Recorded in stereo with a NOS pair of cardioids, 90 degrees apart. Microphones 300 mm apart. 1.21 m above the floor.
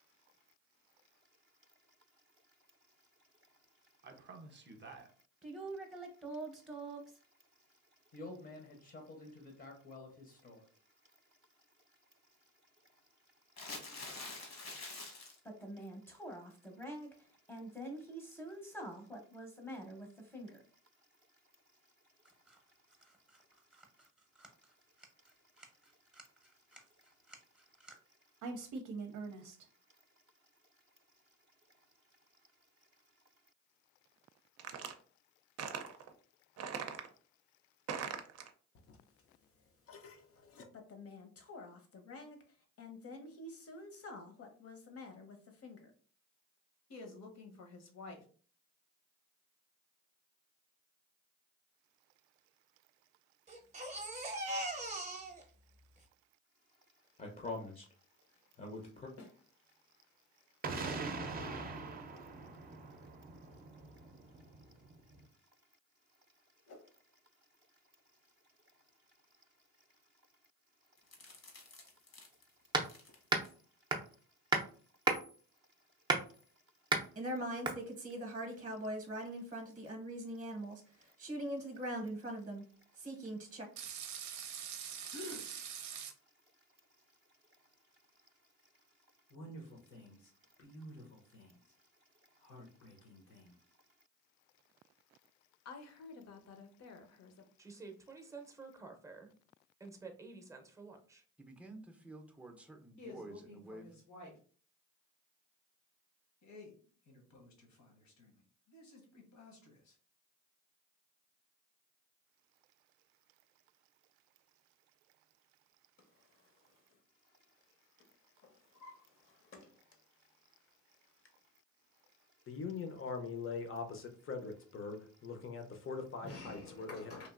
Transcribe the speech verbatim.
I promise you that. Do you recollect old stoves? The old man had shuffled into the dark well of his store. But the man tore off the rag, and then he soon saw what was the matter with the finger. I am speaking in earnest. But the man tore off the rag, and then he soon saw what was the matter with the finger. He is looking for his wife. I promised I would per- In their minds, they could see the hardy cowboys riding in front of the unreasoning animals, shooting into the ground in front of them, seeking to check. Wonderful things, beautiful things, heartbreaking things. I heard about that affair of hers. She saved twenty cents for a car fare and spent eighty cents for lunch. He began to feel towards certain he boys in a way. His wife. Hey, interposed her father sternly. This is preposterous. The Union Army lay opposite Fredericksburg, looking at the fortified heights where they had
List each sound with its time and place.
4.0 s a man speaking: 35° right, 0.8 m
5.4 s a woman speaking: 5° right, 0.8 m
8.1 s a man speaking: 40° left, 0.8 m
13.6 s crumpling: 60° left, 1.1 m
15.4 s a woman speaking: 5° left, 0.8 m
22.2 s scissors: 5° right, 0.8 m
28.4 s a woman speaking: 65° right, 0.6 m
34.6 s a crack: 55° right, 0.5 m
38.8 s a toilet flushing: 50° left, 0.6 m
40.7 s a woman speaking: 50° left, 0.9 m
46.9 s a woman speaking: 55° left, 1.0 m
53.5 s a baby crying: 20° right, 0.8 m
57.2 s a man speaking: 25° left, 0.6 m
59.2 s a snare drum: 70° left, 0.9 m
60.6 s an explosion: 30° right, 0.6 m
66.7 s a whoosh: 55° left, 0.9 m
71.0 s a crack: 55° left, 1.1 m
72.7 s hammering: 15° right, 0.5 m
77.2 s a woman speaking: 25° right, 0.8 m
83.8 s frying: 65° right, 0.5 m
85.1 s a gasp: 60° left, 1.0 m
89.3 s a man speaking: 70° left, 1.0 m
95.7 s a woman speaking: 55° left, 0.8 m
97.6 s a woman speaking: 10° right, 0.7 m
101.4 s a man speaking: 5° right, 0.6 m
103.0 s a woman speaking: 70° left, 1.1 m
106.4 s a man speaking: 65° left, 1.2 m
116.0 s a drawer: 45° left, 0.8 m
122.5 s a man speaking: 45° left, 0.7 m
126.2 s a sliding door: 50° left, 0.8 m